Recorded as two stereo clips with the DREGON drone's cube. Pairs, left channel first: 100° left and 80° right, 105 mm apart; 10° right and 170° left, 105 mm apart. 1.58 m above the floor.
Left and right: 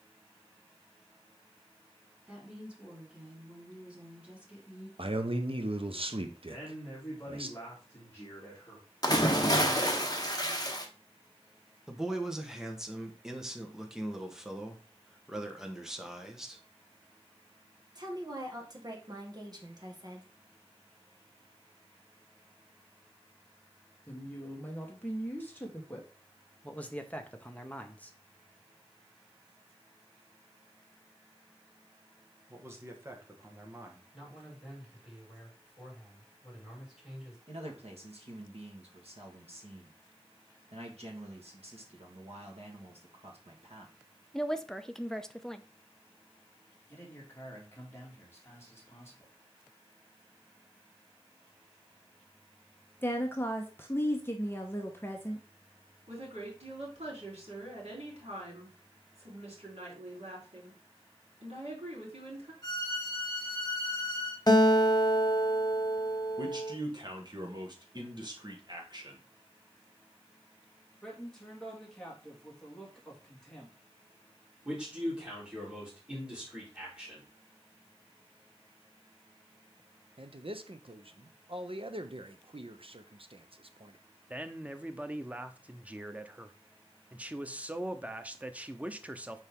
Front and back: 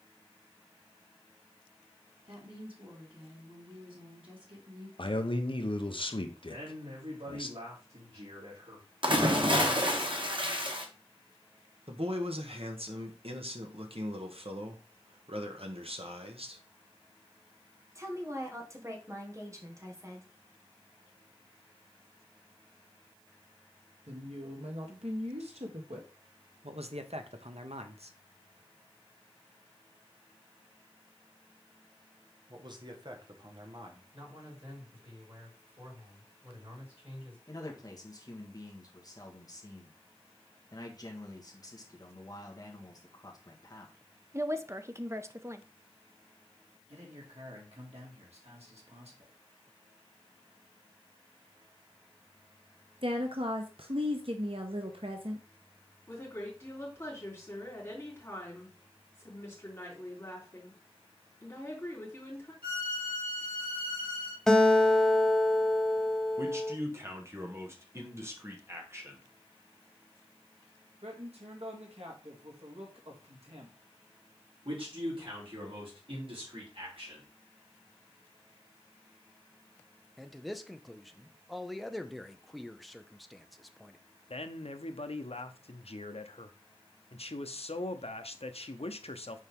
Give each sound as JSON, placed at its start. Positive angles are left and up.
{"t": 2.3, "sound": "a woman speaking", "azimuth_deg": -160, "distance_m": 4.5}
{"t": 5.0, "sound": "a man speaking", "azimuth_deg": -45, "distance_m": 0.9}
{"t": 6.5, "sound": "a man speaking", "azimuth_deg": 165, "distance_m": 2.5}
{"t": 9.0, "sound": "a splash", "azimuth_deg": 145, "distance_m": 1.1}
{"t": 11.9, "sound": "a man speaking", "azimuth_deg": -165, "distance_m": 1.2}
{"t": 17.9, "sound": "a woman speaking", "azimuth_deg": -130, "distance_m": 1.7}
{"t": 24.1, "sound": "a woman speaking", "azimuth_deg": 175, "distance_m": 1.2}
{"t": 26.6, "sound": "a man speaking", "azimuth_deg": 175, "distance_m": 0.8}
{"t": 32.5, "sound": "a man speaking", "azimuth_deg": -145, "distance_m": 1.4}
{"t": 34.1, "sound": "a man speaking", "azimuth_deg": -165, "distance_m": 5.0}
{"t": 37.5, "sound": "a man speaking", "azimuth_deg": -65, "distance_m": 1.7}
{"t": 44.3, "sound": "a woman speaking", "azimuth_deg": 180, "distance_m": 0.5}
{"t": 46.9, "sound": "a man speaking", "azimuth_deg": 165, "distance_m": 2.5}
{"t": 53.0, "sound": "a woman speaking", "azimuth_deg": 165, "distance_m": 0.8}
{"t": 56.1, "sound": "a woman speaking", "azimuth_deg": -80, "distance_m": 3.5}
{"t": 62.6, "sound": "a violin", "azimuth_deg": 150, "distance_m": 2.5}
{"t": 64.5, "sound": "a guitar", "azimuth_deg": 70, "distance_m": 1.1}
{"t": 66.4, "sound": "a man speaking", "azimuth_deg": -125, "distance_m": 1.6}
{"t": 71.0, "sound": "a man speaking", "azimuth_deg": -175, "distance_m": 2.5}
{"t": 74.7, "sound": "a man speaking", "azimuth_deg": -160, "distance_m": 4.0}
{"t": 80.2, "sound": "a man speaking", "azimuth_deg": -100, "distance_m": 0.7}
{"t": 84.3, "sound": "a man speaking", "azimuth_deg": -5, "distance_m": 0.7}